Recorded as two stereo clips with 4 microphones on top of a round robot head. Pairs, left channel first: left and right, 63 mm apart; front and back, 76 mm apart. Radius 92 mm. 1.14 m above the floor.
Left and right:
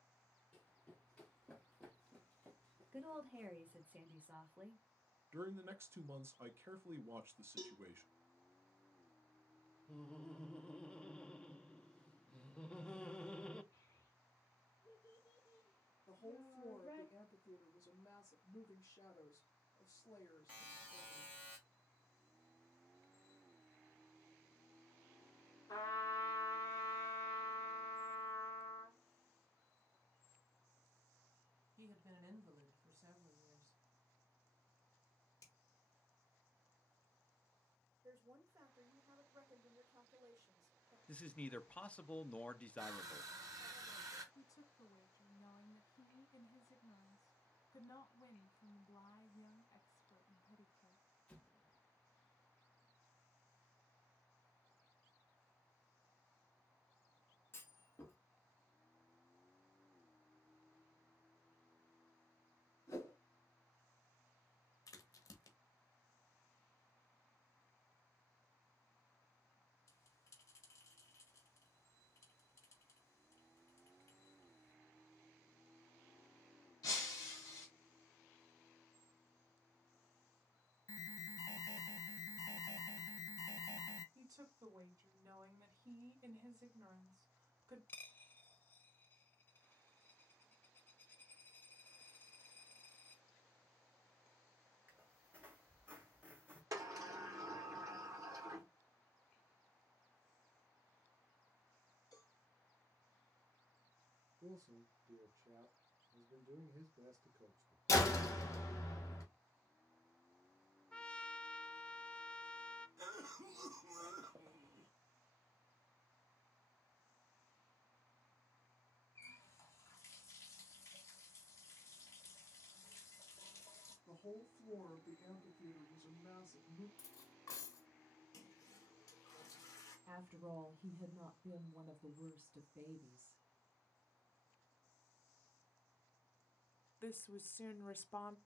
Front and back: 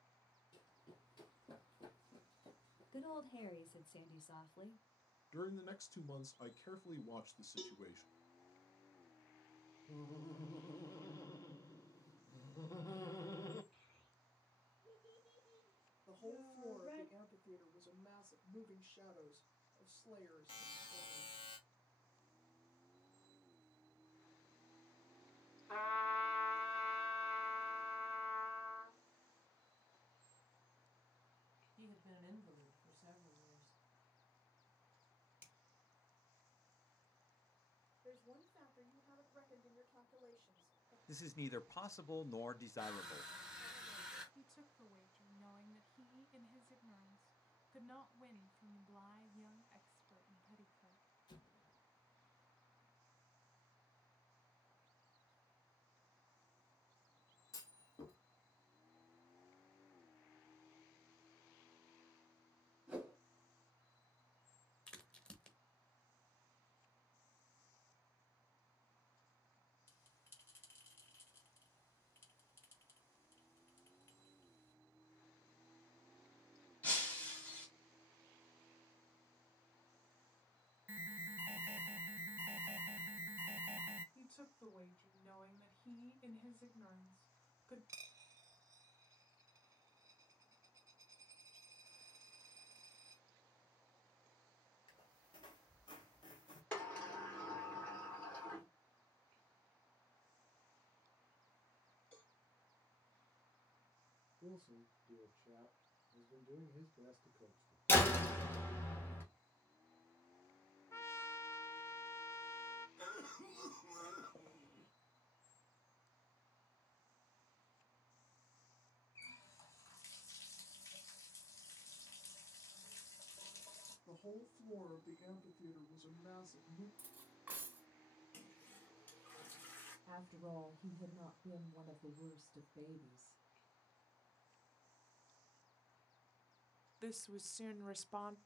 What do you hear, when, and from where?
0.5 s running footsteps: 15° left, 1.7 m; by 3.8 s 95° right, 1.3 m
2.9 s a woman speaking: 20° right, 0.7 m
5.3 s a man speaking: 45° right, 0.8 m
7.6 s a cowbell: 85° right, 0.6 m
9.9 s laughter: 20° left, 0.8 m
13.7 s a child speaking: 75° left, 2.5 m
16.1 s a woman speaking: 65° left, 2.5 m
20.5 s a buzzer: 15° right, 0.7 m
25.7 s a trumpet: 75° left, 3 m
31.8 s a woman speaking: 120° right, 1.8 m
35.4 s a finger snap: 65° left, 3 m
38.0 s a woman speaking: 95° right, 2.0 m
41.1 s a man speaking: 25° left, 0.7 m
42.8 s crushing: 100° right, 1.1 m
44.4 s a woman speaking: 85° left, 1.4 m
51.3 s an explosion: 15° left, 0.9 m
57.5 s a clunk: 35° left, 1.3 m
62.9 s a whoosh: 105° left, 1.2 m
64.9 s a crack: 75° left, 1.2 m
69.9 s a bell: 55° left, 3 m
76.8 s breaking glass: 65° left, 1.4 m
80.9 s an alarm: 110° left, 0.7 m
84.2 s a woman speaking: 75° right, 2.5 m
87.9 s a dropped coin: 135° left, 0.5 m
94.9 s a squeak: 20° right, 0.9 m
96.7 s a sliding door: 75° right, 1.8 m
102.1 s a cowbell: 65° left, 3 m
104.4 s a man speaking: 110° right, 0.9 m
107.9 s a door slam: 55° left, 1.6 m
110.9 s a trumpet: 25° left, 0.5 m
113.0 s a cough: 75° right, 0.8 m
119.2 s a running tap: 45° left, 1.0 m
124.1 s a woman speaking: 35° left, 1.4 m
127.0 s cutlery clinking: 115° left, 0.5 m
128.3 s a toilet flushing: 60° left, 1.1 m
130.1 s a woman speaking: 130° right, 1.3 m
137.0 s a woman speaking: 90° left, 0.7 m